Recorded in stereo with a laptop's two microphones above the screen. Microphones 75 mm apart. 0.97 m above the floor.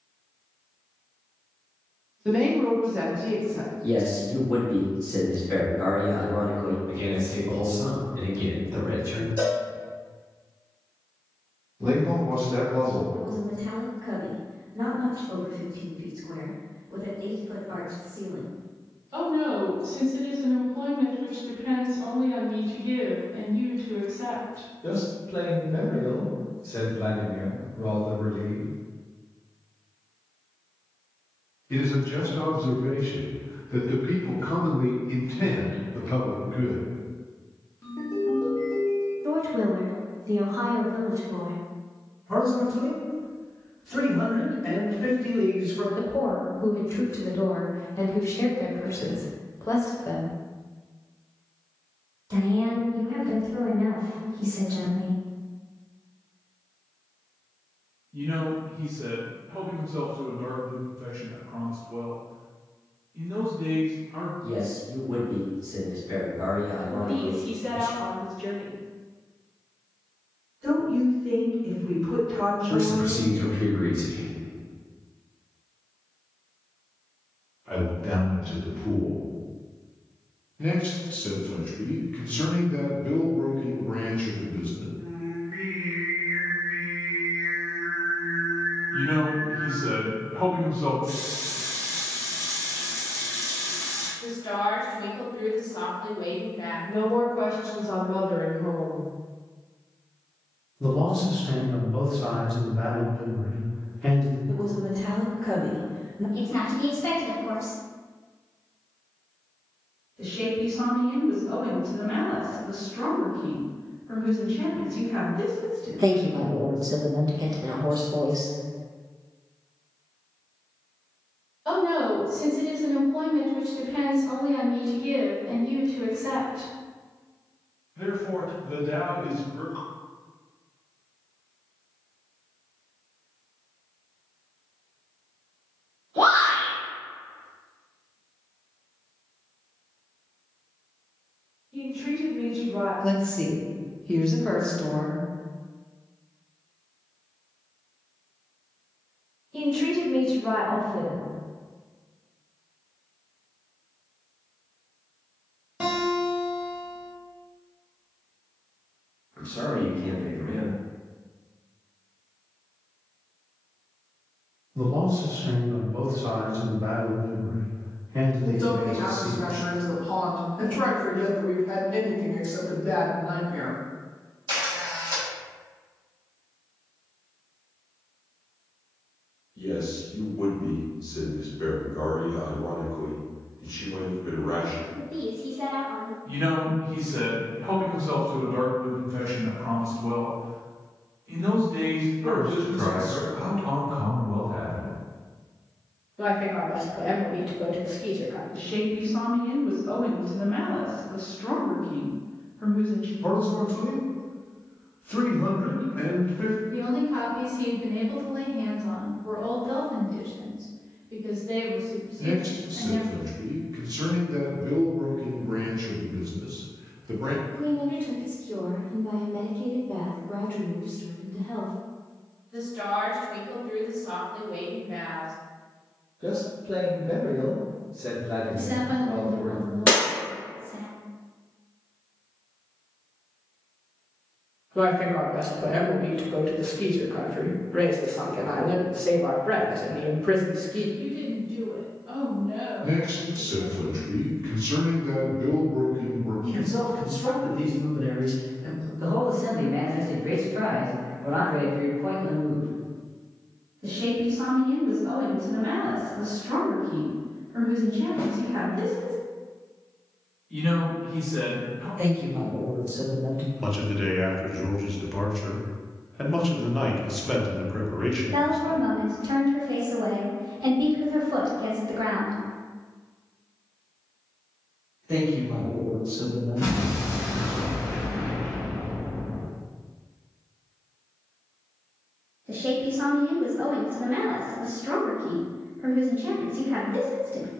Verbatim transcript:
The main road was empty except Yes, you would be, said Miss Berengaria ironically. Again, a single sum, and again the red turned. Lingmore watched their puzzle. It was a metallic cubby, not much over fifteen feet square, with an eight-foot arched ceiling. Oh no, since it is an employment which depends only on me to give and you to accept. Just plain burial, said Vladimir, rather relieved. It is a just observation that the people commonly intend the public good. George Willard, the Ohio village boy. Horizontally, three hundred and fifty leagues from... The poor, who had trooped to the door, and who shared their purses, blessed them. Diane, you have been through enough, he said gently. You know, he said, helping himself to a dark blue confection that promised well. In those days, our... Yes, you would be, said Miss Berengaria ironically. With these, he set out on his journey. Don't you think if we put Todd First, the proceedings will appear greasy. I went down into the pool. Next, said Fudgeby, concerning that bill-broking branch of the business. You know, he said, helping himself... The stars twinkled through the softly waving mat. No more questions on mother and home. The loss of standing on both sides in the Battle of Pymry ended... It was a metallic cubby. It's not to be expected, of course. The shape you saw me in was owing to the malice of a stronger king, from whose enchantments you have this instant. Thank you, my lord, said the mendicant in a hoarse voice. Oh no, since it is an employment which depends only on me to give and you to accept. Therefore, the Tao is gr... Why? He entreated me to write... Let's see. Here's a birth storm. He entreated me to write often. I'm sorry you can't figure him. The loss of standing on both sides in the Battle of Pymry ended... They Don't be half as fatuous as the pond, and try to forget that we've had anything except a bad nightmare. Yes, you would be, said Miss Berengaria ironically, and she went up in ration. With these, he set out on his... You know, he said, helping himself to a dark blue confection that promised well. In those days, our business was out on Commonwealth Avenue. I think our best plan will be to go to the Skeezer Cup. The shape you saw me in was owing to the malice of a stronger king, from whose enchantments... Horizontally, three hundred and fifty... The only copies he had been able to lay hands on were old Dolphin editions, because they were superseded. Next, said never... Fudgeby, concerning that bill-broking branch of the business, the branch... Queen undertook his cure, and by a medicated bath gradually restored him to health. The stars twinkled through the softly waving boughs. Just plain burial, said Vladimir. He sat by the window on the mill. Sat. I think our best plan will be to go to the Skeezer country, raise the sunken island, and save our friends in the imprisoned Skeezer. You didn't do it. Oh no. Next, said Fudgeby, concerning that bill-broking... Bro he himself constructed these luminaries, and the whole assembly manifested great surprise, but Andre appeared quite unmoved. The shape you saw me in was owing to the malice of a stronger king, from whose enchantments you have this... You know, he said... Thank you, my lord, said the mendicant. Much of the day after George's departure, and much of the night was spent in the preparation... Fell for a moment, turned her face away, and beat with her foot against the ground. Thank you, my lord, said the mendicant. The shape you saw me in was owing to the malice of a stronger king, from whose enchantments you have this instant...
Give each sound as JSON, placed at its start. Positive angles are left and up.
{"t": 2.2, "sound": "a woman speaking", "side_deg": -5, "distance_m": 0.7}
{"t": 3.8, "sound": "a man speaking", "side_deg": 15, "distance_m": 1.0}
{"t": 6.9, "sound": "a man speaking", "side_deg": -45, "distance_m": 1.1}
{"t": 9.4, "sound": "a cowbell", "side_deg": -70, "distance_m": 1.1}
{"t": 11.8, "sound": "a man speaking", "side_deg": -30, "distance_m": 1.0}
{"t": 13.1, "sound": "a woman speaking", "side_deg": -65, "distance_m": 1.2}
{"t": 19.1, "sound": "a woman speaking", "side_deg": -40, "distance_m": 1.4}
{"t": 24.8, "sound": "a man speaking", "side_deg": 40, "distance_m": 1.1}
{"t": 31.7, "sound": "a man speaking", "side_deg": 40, "distance_m": 0.9}
{"t": 37.8, "sound": "a ringtone", "side_deg": 45, "distance_m": 0.8}
{"t": 39.2, "sound": "a woman speaking", "side_deg": -45, "distance_m": 0.6}
{"t": 42.3, "sound": "a man speaking", "side_deg": 0, "distance_m": 1.7}
{"t": 46.0, "sound": "a woman speaking", "side_deg": 40, "distance_m": 0.7}
{"t": 52.3, "sound": "a woman speaking", "side_deg": -65, "distance_m": 1.4}
{"t": 58.1, "sound": "a man speaking", "side_deg": -45, "distance_m": 0.8}
{"t": 64.4, "sound": "a man speaking", "side_deg": -65, "distance_m": 1.4}
{"t": 66.9, "sound": "a woman speaking", "side_deg": 0, "distance_m": 0.6}
{"t": 70.6, "sound": "a woman speaking", "side_deg": 0, "distance_m": 1.2}
{"t": 72.7, "sound": "a man speaking", "side_deg": 35, "distance_m": 0.7}
{"t": 77.7, "sound": "a man speaking", "side_deg": 5, "distance_m": 0.8}
{"t": 80.6, "sound": "a man speaking", "side_deg": 20, "distance_m": 0.6}
{"t": 85.0, "sound": "singing", "side_deg": -85, "distance_m": 0.8}
{"t": 88.9, "sound": "a man speaking", "side_deg": 20, "distance_m": 0.9}
{"t": 91.1, "sound": "a running tap", "side_deg": -50, "distance_m": 0.7}
{"t": 94.2, "sound": "a woman speaking", "side_deg": 65, "distance_m": 0.6}
{"t": 96.9, "sound": "a woman speaking", "side_deg": 50, "distance_m": 0.7}
{"t": 100.8, "sound": "a man speaking", "side_deg": 5, "distance_m": 0.8}
{"t": 104.5, "sound": "a woman speaking", "side_deg": 5, "distance_m": 0.8}
{"t": 106.3, "sound": "a woman speaking", "side_deg": 35, "distance_m": 0.7}
{"t": 110.2, "sound": "a woman speaking", "side_deg": 5, "distance_m": 1.5}
{"t": 116.0, "sound": "a woman speaking", "side_deg": -60, "distance_m": 0.6}
{"t": 121.7, "sound": "a woman speaking", "side_deg": 0, "distance_m": 1.3}
{"t": 128.0, "sound": "a man speaking", "side_deg": 30, "distance_m": 0.8}
{"t": 129.7, "sound": "dripping", "side_deg": 45, "distance_m": 1.1}
{"t": 136.2, "sound": "a shout", "side_deg": 50, "distance_m": 1.0}
{"t": 141.7, "sound": "a woman speaking", "side_deg": 0, "distance_m": 1.2}
{"t": 143.0, "sound": "a woman speaking", "side_deg": 10, "distance_m": 0.6}
{"t": 149.5, "sound": "a woman speaking", "side_deg": 10, "distance_m": 0.9}
{"t": 155.8, "sound": "a guitar", "side_deg": -15, "distance_m": 0.5}
{"t": 159.4, "sound": "a man speaking", "side_deg": 20, "distance_m": 0.7}
{"t": 164.8, "sound": "a man speaking", "side_deg": -55, "distance_m": 1.2}
{"t": 168.4, "sound": "a woman speaking", "side_deg": 15, "distance_m": 1.2}
{"t": 174.5, "sound": "a camera shutter", "side_deg": -85, "distance_m": 1.3}
{"t": 179.6, "sound": "a man speaking", "side_deg": 60, "distance_m": 0.9}
{"t": 184.9, "sound": "a woman speaking", "side_deg": -60, "distance_m": 0.7}
{"t": 186.3, "sound": "a man speaking", "side_deg": -50, "distance_m": 1.0}
{"t": 192.2, "sound": "a man speaking", "side_deg": 0, "distance_m": 1.6}
{"t": 196.2, "sound": "a woman speaking", "side_deg": 0, "distance_m": 0.5}
{"t": 198.5, "sound": "a woman speaking", "side_deg": 20, "distance_m": 0.5}
{"t": 203.2, "sound": "a man speaking", "side_deg": 25, "distance_m": 0.6}
{"t": 206.7, "sound": "a woman speaking", "side_deg": -55, "distance_m": 1.2}
{"t": 212.2, "sound": "a man speaking", "side_deg": -60, "distance_m": 0.6}
{"t": 217.4, "sound": "a woman speaking", "side_deg": 25, "distance_m": 0.8}
{"t": 222.5, "sound": "a woman speaking", "side_deg": -10, "distance_m": 1.2}
{"t": 226.2, "sound": "a man speaking", "side_deg": 15, "distance_m": 0.6}
{"t": 228.6, "sound": "a woman speaking", "side_deg": -30, "distance_m": 0.6}
{"t": 229.9, "sound": "breaking glass", "side_deg": 25, "distance_m": 1.3}
{"t": 234.8, "sound": "a woman speaking", "side_deg": 10, "distance_m": 0.5}
{"t": 240.9, "sound": "a woman speaking", "side_deg": -5, "distance_m": 1.3}
{"t": 242.8, "sound": "a man speaking", "side_deg": -60, "distance_m": 1.1}
{"t": 246.4, "sound": "a man speaking", "side_deg": 5, "distance_m": 1.6}
{"t": 249.0, "sound": "a man speaking", "side_deg": -45, "distance_m": 0.9}
{"t": 253.8, "sound": "a woman speaking", "side_deg": -60, "distance_m": 1.7}
{"t": 258.2, "sound": "a snare drum", "side_deg": 30, "distance_m": 0.6}
{"t": 260.5, "sound": "a man speaking", "side_deg": 5, "distance_m": 1.1}
{"t": 262.0, "sound": "a woman speaking", "side_deg": -35, "distance_m": 0.8}
{"t": 263.6, "sound": "a man speaking", "side_deg": 0, "distance_m": 0.6}
{"t": 268.3, "sound": "a woman speaking", "side_deg": -75, "distance_m": 0.5}
{"t": 275.1, "sound": "a woman speaking", "side_deg": -45, "distance_m": 1.3}
{"t": 276.6, "sound": "an explosion", "side_deg": 40, "distance_m": 0.7}
{"t": 282.5, "sound": "a woman speaking", "side_deg": -25, "distance_m": 0.7}